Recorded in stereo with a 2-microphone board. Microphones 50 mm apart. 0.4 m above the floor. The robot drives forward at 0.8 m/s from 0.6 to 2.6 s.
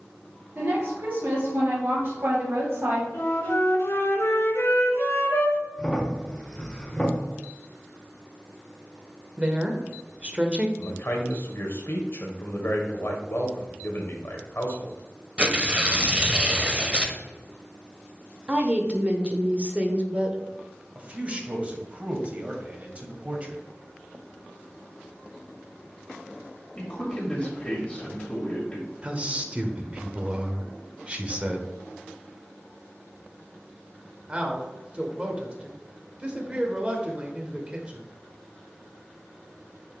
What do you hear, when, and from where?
0.6 s a woman speaking: 40° right (ahead or behind), 3 m; by 3.0 s 60° right (ahead or behind), 2 m
3.1 s a flute: 60° left (ahead or behind), 1.1 m
5.8 s a crack: 15° left (ahead or behind), 1.4 m
9.4 s a woman speaking: 25° right (ahead or behind), 0.9 m
10.8 s a man speaking: 55° left (ahead or behind), 1.5 m
15.4 s tearing paper: 25° right (ahead or behind), 0.7 m
18.5 s a woman speaking: 25° right (ahead or behind), 0.9 m
20.9 s a man speaking: 30° right (ahead or behind), 1.6 m
26.8 s a man speaking: 15° left (ahead or behind), 2 m
29.0 s a man speaking: 25° right (ahead or behind), 0.9 m
34.3 s a man speaking: 25° right (ahead or behind), 1.3 m